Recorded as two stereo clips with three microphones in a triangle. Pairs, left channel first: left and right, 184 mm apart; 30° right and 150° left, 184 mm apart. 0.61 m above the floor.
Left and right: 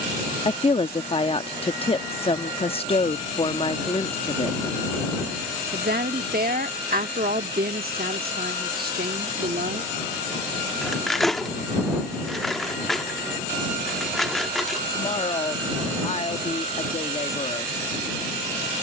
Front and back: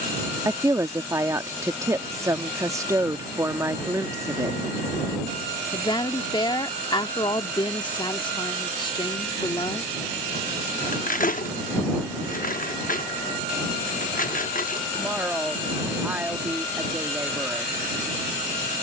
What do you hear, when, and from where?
0.5 s a woman speaking: 95° left
5.7 s a woman speaking: 90° right
10.8 s cutlery clinking: straight ahead
14.9 s a woman speaking: 75° left